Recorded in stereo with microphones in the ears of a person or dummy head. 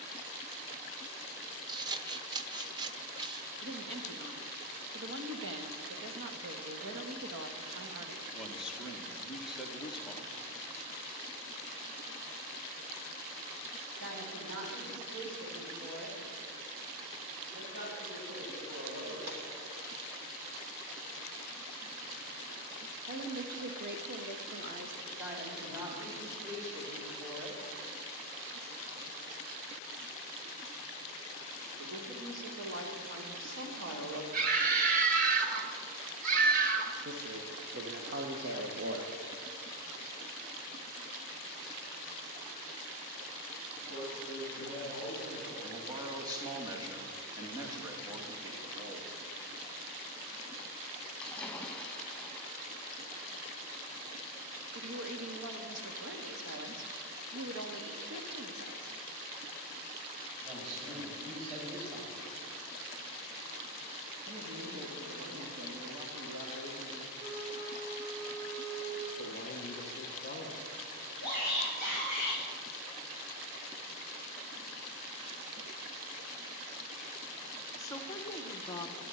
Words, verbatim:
It is an empty body. To the one who bends, it does not break, literally dissolve unharmed. On the screen, we said it was fine. That is not the case before. It's not the case before. I will make you a grateful gift from ours. That is not the case before. This is a lifetime of some power. This is for the economies of the war. We'll borrow a small measure and measure it more to keep the whole. If you were eating well in Mister Brent's silence, you would only eat fifteen cents. On the screen, you said it was something. So what will we dog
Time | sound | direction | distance
1.7 | scissors | 20° right (ahead or behind) | 0.9 m
3.6 | a woman speaking | 70° right (ahead or behind) | 1.6 m
8.3 | a man speaking | 5° right (ahead or behind) | 1.6 m
14.0 | a woman speaking | 70° right (ahead or behind) | 4 m
17.5 | a man speaking | 55° right (ahead or behind) | 7.5 m
19.3 | a gunshot | 80° right | 3 m
23.1 | a woman speaking | 45° right (ahead or behind) | 1.3 m
25.2 | a woman speaking | 15° right (ahead or behind) | 3.5 m
31.8 | a woman speaking | 90° right | 3 m
34.3 | a scream | 45° right (ahead or behind) | 3 m
37.0 | a man speaking | 55° right (ahead or behind) | 1.4 m
43.7 | a man speaking | 65° right (ahead or behind) | 7 m
45.6 | a man speaking | 20° right (ahead or behind) | 2 m
51.2 | a splash | 5° left (ahead or behind) | 0.9 m
54.8 | a woman speaking | 80° right | 1.6 m
60.4 | a man speaking | 40° right (ahead or behind) | 6 m
64.3 | a man speaking | 55° right (ahead or behind) | 2.5 m
67.2 | a flute | 45° right (ahead or behind) | 2.5 m
69.2 | a man speaking | 40° left (ahead or behind) | 2 m
71.2 | a shout | 70° right (ahead or behind) | 5 m
77.8 | a woman speaking | 15° left (ahead or behind) | 1.3 m